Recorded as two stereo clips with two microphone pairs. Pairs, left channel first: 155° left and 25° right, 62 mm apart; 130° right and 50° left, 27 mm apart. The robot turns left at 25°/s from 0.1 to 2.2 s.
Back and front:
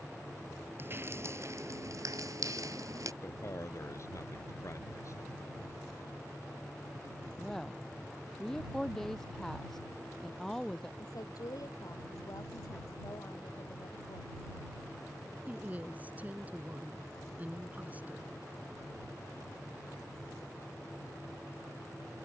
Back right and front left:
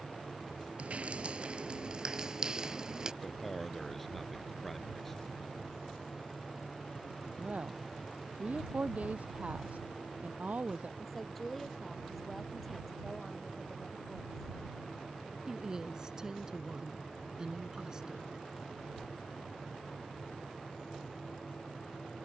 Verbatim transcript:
So far, there is nothing strenuous. Well, three or four days passed, and all was at And so Julia Cloud was well content to go on with her beloved work. He is ten to one, an imposter.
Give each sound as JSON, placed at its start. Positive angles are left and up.
{"t": 0.8, "sound": "dripping", "azimuth_deg": 25}
{"t": 3.2, "sound": "a man speaking", "azimuth_deg": 150}
{"t": 7.4, "sound": "a woman speaking", "azimuth_deg": 75}
{"t": 11.0, "sound": "a woman speaking", "azimuth_deg": 145}
{"t": 15.5, "sound": "a woman speaking", "azimuth_deg": 15}